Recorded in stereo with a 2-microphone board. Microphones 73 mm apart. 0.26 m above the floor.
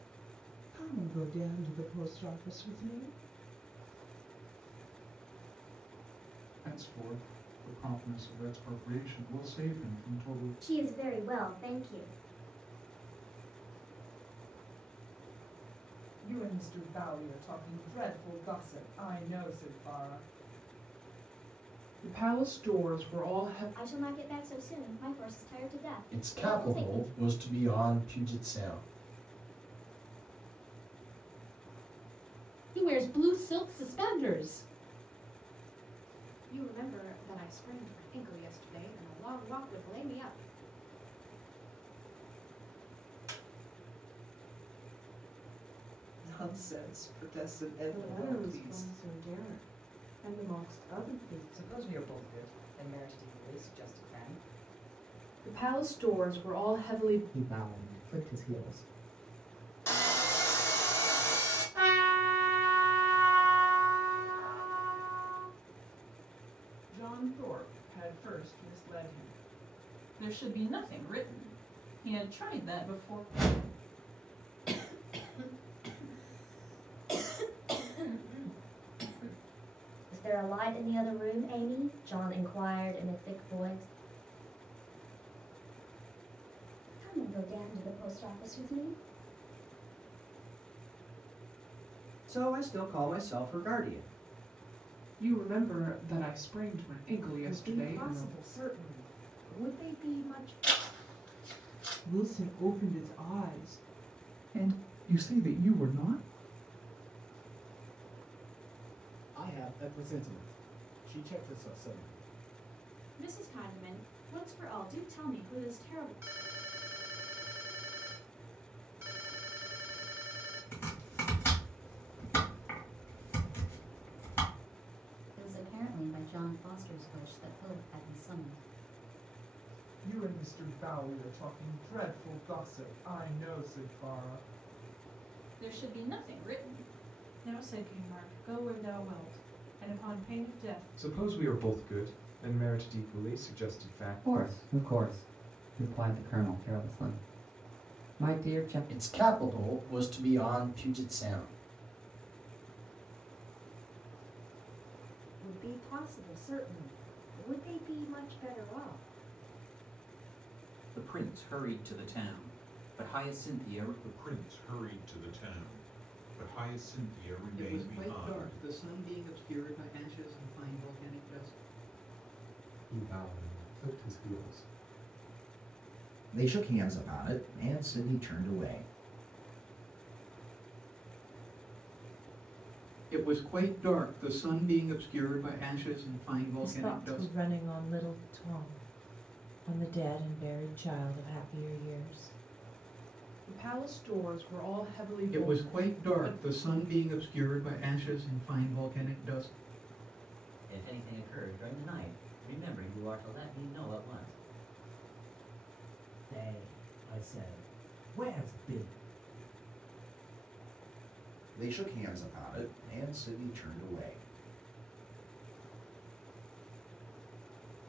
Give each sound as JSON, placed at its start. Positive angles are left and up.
{"t": 0.7, "sound": "a woman speaking", "side_deg": 0, "distance_m": 1.2}
{"t": 6.6, "sound": "a man speaking", "side_deg": -5, "distance_m": 2.0}
{"t": 10.6, "sound": "a woman speaking", "side_deg": 0, "distance_m": 1.7}
{"t": 16.2, "sound": "a woman speaking", "side_deg": 30, "distance_m": 1.9}
{"t": 22.0, "sound": "a woman speaking", "side_deg": -25, "distance_m": 1.0}
{"t": 23.8, "sound": "a woman speaking", "side_deg": 20, "distance_m": 0.9}
{"t": 26.1, "sound": "a man speaking", "side_deg": -10, "distance_m": 2.0}
{"t": 32.8, "sound": "a woman speaking", "side_deg": 25, "distance_m": 1.0}
{"t": 36.5, "sound": "a woman speaking", "side_deg": 15, "distance_m": 1.5}
{"t": 43.3, "sound": "a squeak", "side_deg": -45, "distance_m": 1.3}
{"t": 46.2, "sound": "a woman speaking", "side_deg": -5, "distance_m": 1.5}
{"t": 47.9, "sound": "a woman speaking", "side_deg": -35, "distance_m": 1.2}
{"t": 51.5, "sound": "a man speaking", "side_deg": 20, "distance_m": 1.0}
{"t": 55.5, "sound": "a woman speaking", "side_deg": 35, "distance_m": 1.8}
{"t": 57.3, "sound": "a man speaking", "side_deg": -25, "distance_m": 1.4}
{"t": 59.9, "sound": "sawing", "side_deg": 35, "distance_m": 0.8}
{"t": 61.8, "sound": "a trumpet", "side_deg": -30, "distance_m": 1.2}
{"t": 66.9, "sound": "a woman speaking", "side_deg": 20, "distance_m": 2.0}
{"t": 70.2, "sound": "a woman speaking", "side_deg": 15, "distance_m": 1.5}
{"t": 73.3, "sound": "a whoosh", "side_deg": 5, "distance_m": 0.8}
{"t": 74.7, "sound": "a cough", "side_deg": 5, "distance_m": 0.9}
{"t": 80.1, "sound": "a woman speaking", "side_deg": 15, "distance_m": 1.0}
{"t": 87.0, "sound": "a woman speaking", "side_deg": -5, "distance_m": 1.4}
{"t": 92.3, "sound": "a man speaking", "side_deg": -25, "distance_m": 1.2}
{"t": 95.2, "sound": "a woman speaking", "side_deg": -10, "distance_m": 1.9}
{"t": 97.3, "sound": "a woman speaking", "side_deg": -10, "distance_m": 1.0}
{"t": 100.6, "sound": "a zipper", "side_deg": 15, "distance_m": 1.5}
{"t": 102.0, "sound": "a woman speaking", "side_deg": 0, "distance_m": 1.6}
{"t": 104.5, "sound": "a woman speaking", "side_deg": -20, "distance_m": 0.9}
{"t": 109.3, "sound": "a man speaking", "side_deg": 20, "distance_m": 1.3}
{"t": 113.2, "sound": "a woman speaking", "side_deg": -10, "distance_m": 1.0}
{"t": 116.2, "sound": "a ringtone", "side_deg": -30, "distance_m": 0.9}
{"t": 120.7, "sound": "chopping", "side_deg": 30, "distance_m": 1.7}
{"t": 125.4, "sound": "a woman speaking", "side_deg": -30, "distance_m": 1.0}
{"t": 130.0, "sound": "a woman speaking", "side_deg": -40, "distance_m": 1.6}
{"t": 135.6, "sound": "a woman speaking", "side_deg": -15, "distance_m": 1.2}
{"t": 137.4, "sound": "a woman speaking", "side_deg": -15, "distance_m": 1.7}
{"t": 141.0, "sound": "a man speaking", "side_deg": 20, "distance_m": 1.4}
{"t": 144.2, "sound": "a man speaking", "side_deg": -40, "distance_m": 1.3}
{"t": 148.9, "sound": "a man speaking", "side_deg": 0, "distance_m": 0.9}
{"t": 155.2, "sound": "a woman speaking", "side_deg": 25, "distance_m": 1.9}
{"t": 160.9, "sound": "a man speaking", "side_deg": 25, "distance_m": 1.5}
{"t": 164.0, "sound": "a man speaking", "side_deg": -5, "distance_m": 1.8}
{"t": 167.6, "sound": "a man speaking", "side_deg": -10, "distance_m": 1.6}
{"t": 172.9, "sound": "a man speaking", "side_deg": -15, "distance_m": 1.6}
{"t": 176.3, "sound": "a man speaking", "side_deg": -30, "distance_m": 1.4}
{"t": 183.1, "sound": "a man speaking", "side_deg": -25, "distance_m": 1.5}
{"t": 186.6, "sound": "a woman speaking", "side_deg": 30, "distance_m": 1.0}
{"t": 193.5, "sound": "a woman speaking", "side_deg": 10, "distance_m": 1.0}
{"t": 195.3, "sound": "a man speaking", "side_deg": -15, "distance_m": 1.6}
{"t": 200.7, "sound": "a man speaking", "side_deg": -35, "distance_m": 1.7}
{"t": 206.3, "sound": "a man speaking", "side_deg": -25, "distance_m": 1.8}
{"t": 211.6, "sound": "a man speaking", "side_deg": -20, "distance_m": 1.4}